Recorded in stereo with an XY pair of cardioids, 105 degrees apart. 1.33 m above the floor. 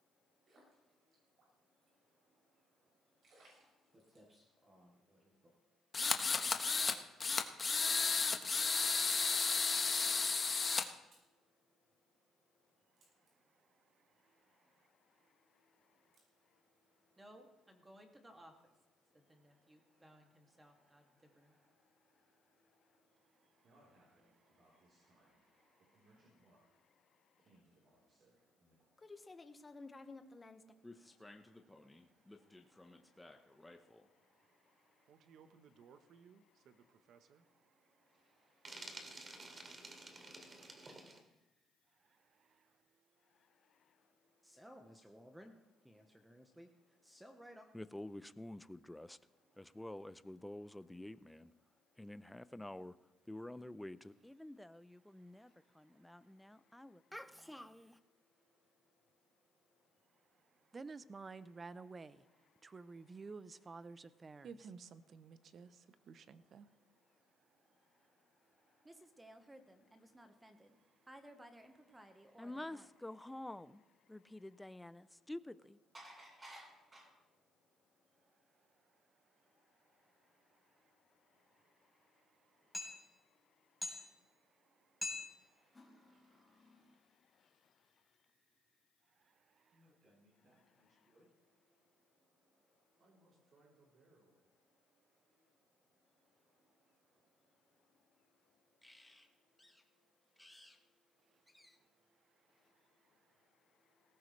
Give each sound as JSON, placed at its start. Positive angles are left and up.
{"t": 0.5, "sound": "a splash", "azimuth_deg": -55, "distance_m": 7.0}
{"t": 3.9, "sound": "footsteps", "azimuth_deg": -30, "distance_m": 5.0}
{"t": 5.9, "sound": "a drill", "azimuth_deg": 25, "distance_m": 1.2}
{"t": 11.1, "sound": "a crack", "azimuth_deg": -65, "distance_m": 6.0}
{"t": 17.2, "sound": "a woman speaking", "azimuth_deg": -20, "distance_m": 2.5}
{"t": 23.6, "sound": "a man speaking", "azimuth_deg": -55, "distance_m": 4.0}
{"t": 29.0, "sound": "a woman speaking", "azimuth_deg": 15, "distance_m": 1.3}
{"t": 30.8, "sound": "a man speaking", "azimuth_deg": 5, "distance_m": 1.1}
{"t": 35.1, "sound": "a man speaking", "azimuth_deg": -70, "distance_m": 1.1}
{"t": 38.6, "sound": "frying", "azimuth_deg": -35, "distance_m": 2.5}
{"t": 44.4, "sound": "a man speaking", "azimuth_deg": -10, "distance_m": 1.1}
{"t": 47.7, "sound": "a man speaking", "azimuth_deg": 0, "distance_m": 0.6}
{"t": 54.2, "sound": "a woman speaking", "azimuth_deg": 0, "distance_m": 0.5}
{"t": 57.1, "sound": "a child speaking", "azimuth_deg": -5, "distance_m": 0.6}
{"t": 60.7, "sound": "a woman speaking", "azimuth_deg": -30, "distance_m": 0.6}
{"t": 64.4, "sound": "a woman speaking", "azimuth_deg": -60, "distance_m": 0.8}
{"t": 68.8, "sound": "a woman speaking", "azimuth_deg": -20, "distance_m": 1.3}
{"t": 72.4, "sound": "a woman speaking", "azimuth_deg": 5, "distance_m": 0.5}
{"t": 76.0, "sound": "dishes clattering", "azimuth_deg": -30, "distance_m": 9.5}
{"t": 82.7, "sound": "hammering", "azimuth_deg": 0, "distance_m": 3.5}
{"t": 85.7, "sound": "cutlery clinking", "azimuth_deg": 10, "distance_m": 4.5}
{"t": 89.7, "sound": "a man speaking", "azimuth_deg": -50, "distance_m": 8.5}
{"t": 93.0, "sound": "a man speaking", "azimuth_deg": -55, "distance_m": 6.0}
{"t": 98.8, "sound": "a bird", "azimuth_deg": 0, "distance_m": 1.3}